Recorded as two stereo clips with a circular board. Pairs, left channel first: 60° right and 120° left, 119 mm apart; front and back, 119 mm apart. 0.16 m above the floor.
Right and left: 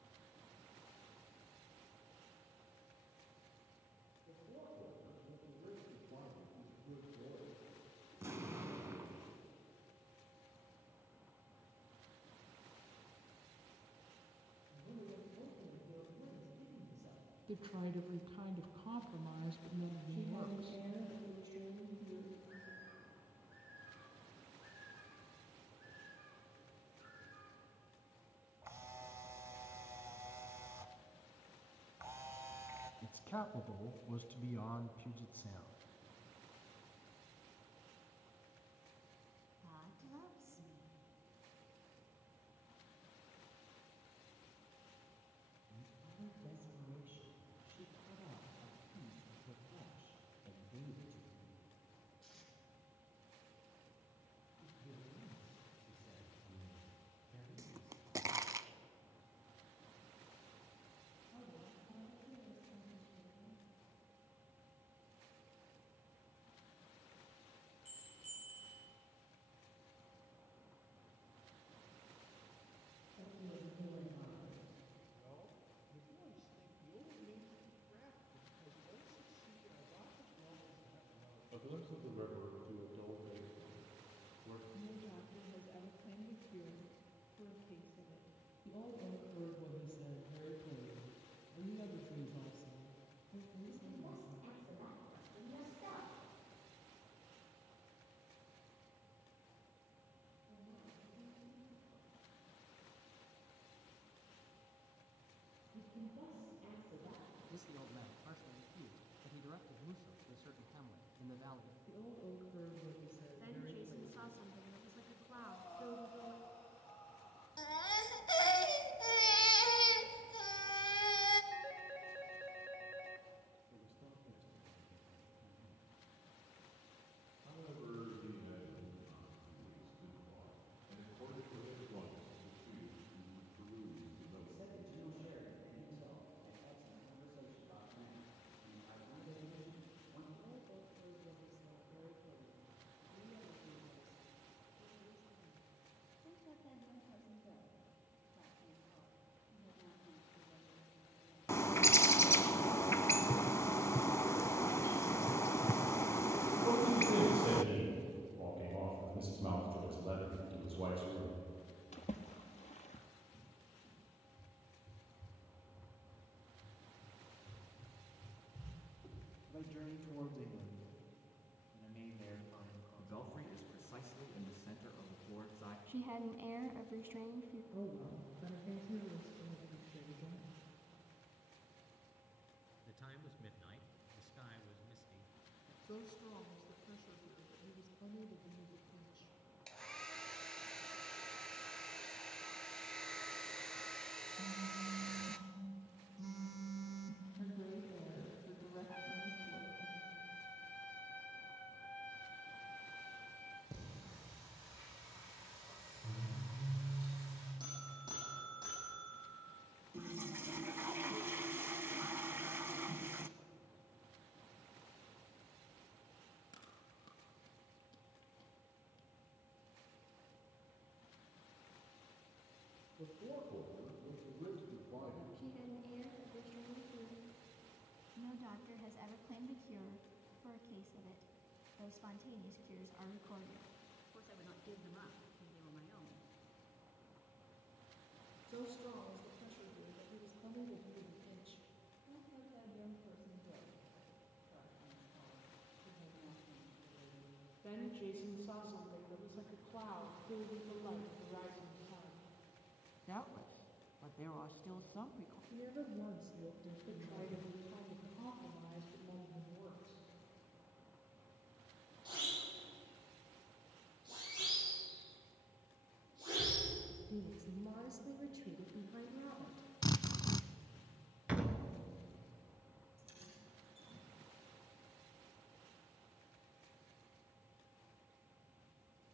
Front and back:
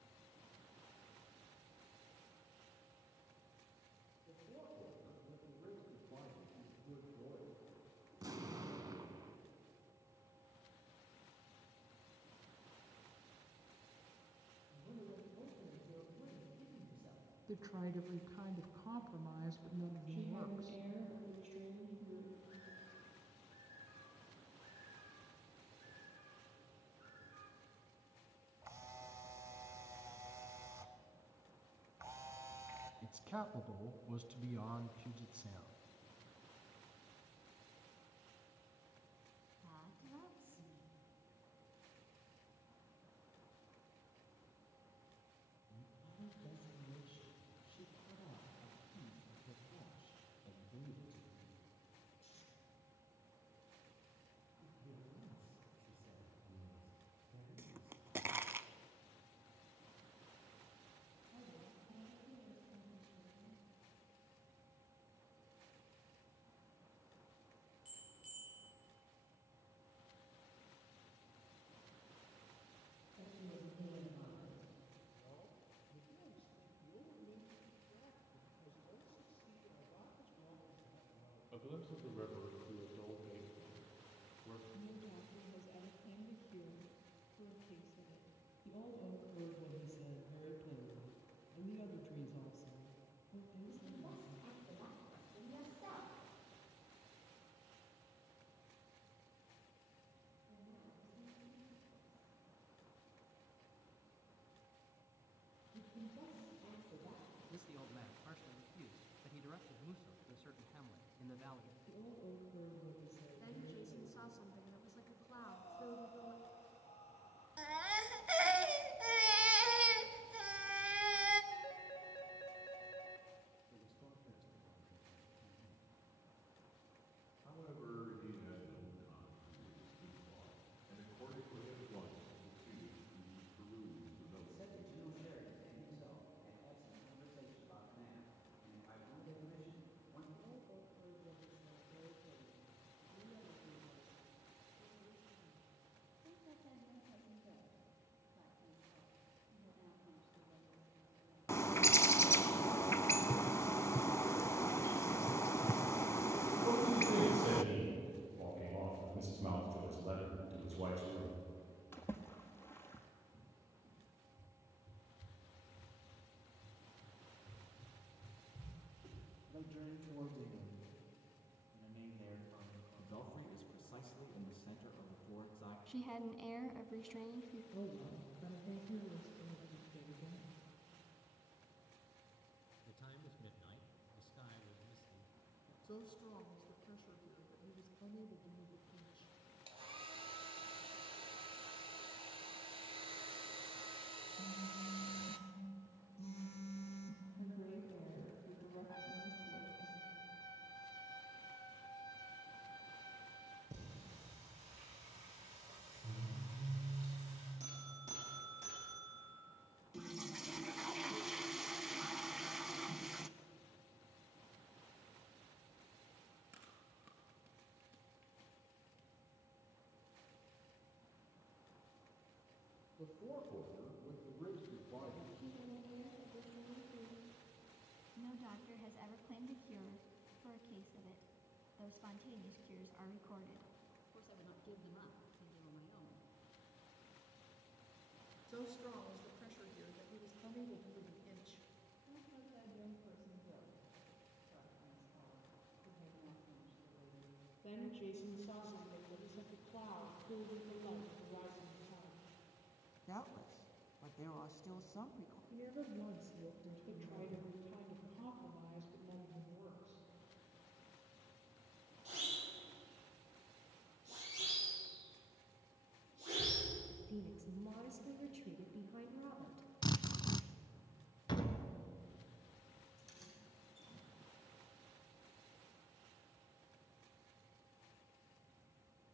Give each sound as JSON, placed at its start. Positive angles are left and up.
{"t": 4.3, "sound": "a man speaking", "azimuth_deg": 120, "distance_m": 7.0}
{"t": 8.1, "sound": "an explosion", "azimuth_deg": 165, "distance_m": 1.4}
{"t": 14.7, "sound": "a man speaking", "azimuth_deg": 135, "distance_m": 8.0}
{"t": 17.5, "sound": "a woman speaking", "azimuth_deg": 130, "distance_m": 1.5}
{"t": 20.1, "sound": "a woman speaking", "azimuth_deg": 175, "distance_m": 5.0}
{"t": 22.4, "sound": "a bird", "azimuth_deg": -165, "distance_m": 3.5}
{"t": 28.6, "sound": "a camera shutter", "azimuth_deg": 155, "distance_m": 1.1}
{"t": 33.0, "sound": "a man speaking", "azimuth_deg": -115, "distance_m": 1.1}
{"t": 39.6, "sound": "a woman speaking", "azimuth_deg": 135, "distance_m": 1.7}
{"t": 45.7, "sound": "a woman speaking", "azimuth_deg": 45, "distance_m": 4.5}
{"t": 52.2, "sound": "tape being pulled", "azimuth_deg": 30, "distance_m": 5.0}
{"t": 54.6, "sound": "a man speaking", "azimuth_deg": -145, "distance_m": 8.0}
{"t": 57.6, "sound": "a pop", "azimuth_deg": 135, "distance_m": 0.6}
{"t": 61.3, "sound": "a woman speaking", "azimuth_deg": -135, "distance_m": 5.5}
{"t": 67.8, "sound": "a bell", "azimuth_deg": 95, "distance_m": 6.0}
{"t": 73.2, "sound": "a woman speaking", "azimuth_deg": 155, "distance_m": 8.0}
{"t": 75.1, "sound": "a man speaking", "azimuth_deg": 35, "distance_m": 4.0}
{"t": 81.5, "sound": "a man speaking", "azimuth_deg": 95, "distance_m": 4.0}
{"t": 84.7, "sound": "a woman speaking", "azimuth_deg": 15, "distance_m": 3.0}
{"t": 88.7, "sound": "a woman speaking", "azimuth_deg": -15, "distance_m": 3.5}
{"t": 93.7, "sound": "a woman speaking", "azimuth_deg": 130, "distance_m": 8.0}
{"t": 100.5, "sound": "a woman speaking", "azimuth_deg": 170, "distance_m": 7.0}
{"t": 105.7, "sound": "a woman speaking", "azimuth_deg": 120, "distance_m": 5.0}
{"t": 107.5, "sound": "a man speaking", "azimuth_deg": 105, "distance_m": 1.2}
{"t": 111.9, "sound": "a woman speaking", "azimuth_deg": 5, "distance_m": 3.0}
{"t": 113.4, "sound": "a woman speaking", "azimuth_deg": 55, "distance_m": 2.5}
{"t": 115.3, "sound": "breathing", "azimuth_deg": 20, "distance_m": 3.5}
{"t": 117.6, "sound": "a baby crying", "azimuth_deg": -105, "distance_m": 0.7}
{"t": 121.5, "sound": "a phone ringing", "azimuth_deg": 45, "distance_m": 1.3}
{"t": 123.7, "sound": "a man speaking", "azimuth_deg": 95, "distance_m": 4.0}
{"t": 127.4, "sound": "a man speaking", "azimuth_deg": 85, "distance_m": 8.5}
{"t": 134.4, "sound": "a man speaking", "azimuth_deg": 90, "distance_m": 9.0}
{"t": 140.3, "sound": "a woman speaking", "azimuth_deg": 130, "distance_m": 3.5}
{"t": 146.2, "sound": "a woman speaking", "azimuth_deg": -145, "distance_m": 4.0}
{"t": 151.5, "sound": "a bird", "azimuth_deg": -30, "distance_m": 0.7}
{"t": 156.6, "sound": "a man speaking", "azimuth_deg": 155, "distance_m": 7.0}
{"t": 161.9, "sound": "a splash", "azimuth_deg": -70, "distance_m": 1.6}
{"t": 163.3, "sound": "a cupboard door", "azimuth_deg": -145, "distance_m": 5.5}
{"t": 169.5, "sound": "a man speaking", "azimuth_deg": -145, "distance_m": 4.0}
{"t": 173.0, "sound": "a man speaking", "azimuth_deg": 0, "distance_m": 2.5}
{"t": 175.9, "sound": "a woman speaking", "azimuth_deg": 80, "distance_m": 1.1}
{"t": 177.7, "sound": "a woman speaking", "azimuth_deg": 55, "distance_m": 2.5}
{"t": 182.8, "sound": "a man speaking", "azimuth_deg": 35, "distance_m": 2.0}
{"t": 185.8, "sound": "a woman speaking", "azimuth_deg": -25, "distance_m": 2.0}
{"t": 189.7, "sound": "a hair dryer", "azimuth_deg": -145, "distance_m": 1.1}
{"t": 194.4, "sound": "a phone buzzing", "azimuth_deg": 30, "distance_m": 3.0}
{"t": 197.4, "sound": "a woman speaking", "azimuth_deg": -5, "distance_m": 4.5}
{"t": 198.9, "sound": "a trumpet", "azimuth_deg": 0, "distance_m": 1.9}
{"t": 203.7, "sound": "singing", "azimuth_deg": -175, "distance_m": 8.0}
{"t": 207.6, "sound": "a buzzer", "azimuth_deg": 170, "distance_m": 9.5}
{"t": 209.9, "sound": "a toilet flushing", "azimuth_deg": 100, "distance_m": 0.6}
{"t": 216.5, "sound": "chewing", "azimuth_deg": -110, "distance_m": 2.0}
{"t": 223.0, "sound": "a man speaking", "azimuth_deg": 100, "distance_m": 4.5}
{"t": 225.3, "sound": "a woman speaking", "azimuth_deg": -150, "distance_m": 4.0}
{"t": 228.2, "sound": "a woman speaking", "azimuth_deg": 135, "distance_m": 1.2}
{"t": 234.1, "sound": "a woman speaking", "azimuth_deg": 15, "distance_m": 2.5}
{"t": 238.5, "sound": "a woman speaking", "azimuth_deg": 95, "distance_m": 3.0}
{"t": 242.1, "sound": "a woman speaking", "azimuth_deg": 160, "distance_m": 6.0}
{"t": 247.6, "sound": "a woman speaking", "azimuth_deg": 15, "distance_m": 4.5}
{"t": 253.1, "sound": "a woman speaking", "azimuth_deg": -5, "distance_m": 1.2}
{"t": 255.5, "sound": "a woman speaking", "azimuth_deg": 170, "distance_m": 3.0}
{"t": 256.9, "sound": "a woman speaking", "azimuth_deg": -175, "distance_m": 4.5}
{"t": 262.1, "sound": "a siren", "azimuth_deg": 170, "distance_m": 9.5}
{"t": 266.9, "sound": "a woman speaking", "azimuth_deg": 175, "distance_m": 2.5}
{"t": 269.8, "sound": "a drill", "azimuth_deg": -25, "distance_m": 0.5}
{"t": 271.3, "sound": "a door slam", "azimuth_deg": 40, "distance_m": 1.5}
{"t": 273.0, "sound": "keys jangling", "azimuth_deg": 85, "distance_m": 6.0}